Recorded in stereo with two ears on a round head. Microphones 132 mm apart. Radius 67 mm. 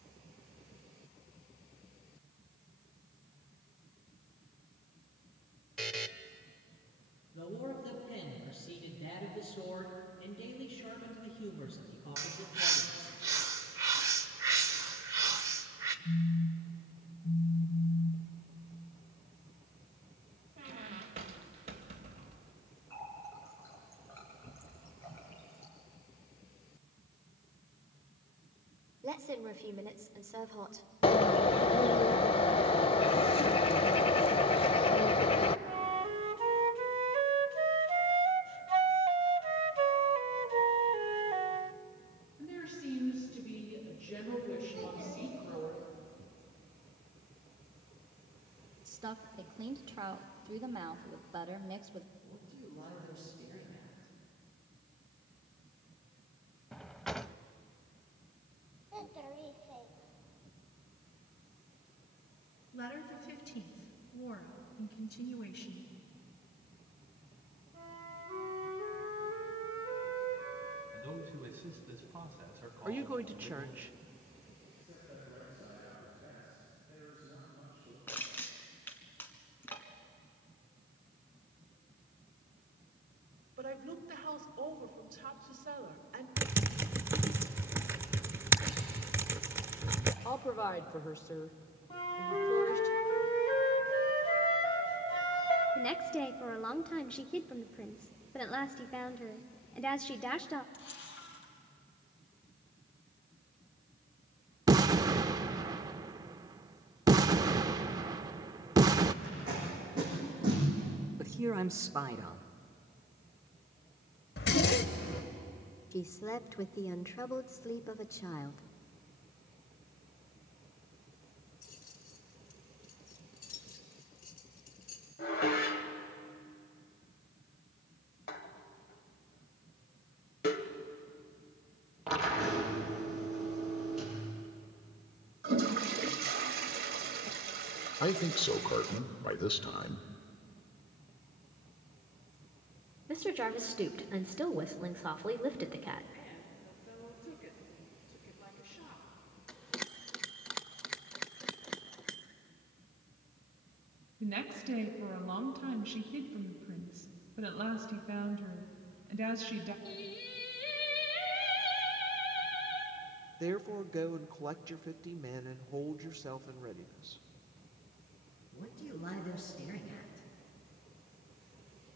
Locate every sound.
5.8 s a buzzer: 5° left (ahead or behind), 1.2 m
7.3 s a man speaking: 40° left (ahead or behind), 6 m
12.2 s a bird: 20° right (ahead or behind), 1.0 m
16.1 s a phone buzzing: 70° left (ahead or behind), 2 m
20.6 s a squeak: 40° right (ahead or behind), 2.5 m
22.9 s a running tap: 15° left (ahead or behind), 4.5 m
29.0 s a woman speaking: 20° right (ahead or behind), 1.2 m
31.0 s a bird: 35° left (ahead or behind), 0.5 m
35.7 s a flute: 35° right (ahead or behind), 0.6 m
42.4 s a woman speaking: 10° left (ahead or behind), 9.5 m
44.7 s a child speaking: 65° right (ahead or behind), 5.5 m
48.9 s a woman speaking: 25° right (ahead or behind), 1.0 m
52.2 s a man speaking: 25° right (ahead or behind), 9.5 m
56.7 s a drawer: 5° left (ahead or behind), 0.6 m
58.9 s a child speaking: 5° right (ahead or behind), 1.9 m
62.7 s a woman speaking: 75° left (ahead or behind), 4.5 m
67.7 s a flute: 30° right (ahead or behind), 6.5 m
70.9 s a man speaking: 15° right (ahead or behind), 3 m
72.8 s a woman speaking: 10° right (ahead or behind), 0.7 m
74.7 s a man speaking: 20° right (ahead or behind), 10 m
78.1 s crushing: 15° left (ahead or behind), 1.7 m
83.6 s a woman speaking: 55° right (ahead or behind), 2.0 m
86.4 s typing on a keyboard: 15° right (ahead or behind), 1.0 m
90.2 s a woman speaking: 20° left (ahead or behind), 1.2 m
91.9 s a flute: 35° left (ahead or behind), 4.5 m
95.8 s a woman speaking: 5° left (ahead or behind), 0.7 m
100.7 s a camera shutter: 75° left (ahead or behind), 3 m
104.7 s an explosion: 25° right (ahead or behind), 0.6 m
109.2 s tape being pulled: 30° right (ahead or behind), 10 m
111.2 s a man speaking: 20° right (ahead or behind), 0.8 m
114.4 s a zipper: 75° left (ahead or behind), 1.0 m
115.9 s a woman speaking: 20° left (ahead or behind), 0.7 m
121.6 s keys jangling: 60° left (ahead or behind), 3.5 m
125.2 s dishes clattering: 65° left (ahead or behind), 1.5 m
132.1 s a drill: 5° right (ahead or behind), 7.5 m
135.4 s a toilet flushing: 65° right (ahead or behind), 1.2 m
138.0 s a man speaking: 35° left (ahead or behind), 1.1 m
143.1 s a woman speaking: 10° right (ahead or behind), 1.4 m
146.1 s a woman speaking: 60° left (ahead or behind), 6.5 m
149.5 s a bell: 5° left (ahead or behind), 0.7 m
154.2 s a woman speaking: 45° right (ahead or behind), 2.5 m
159.8 s singing: 80° left, 3 m
163.4 s a woman speaking: 20° right (ahead or behind), 0.8 m
168.5 s a man speaking: 55° left (ahead or behind), 5.5 m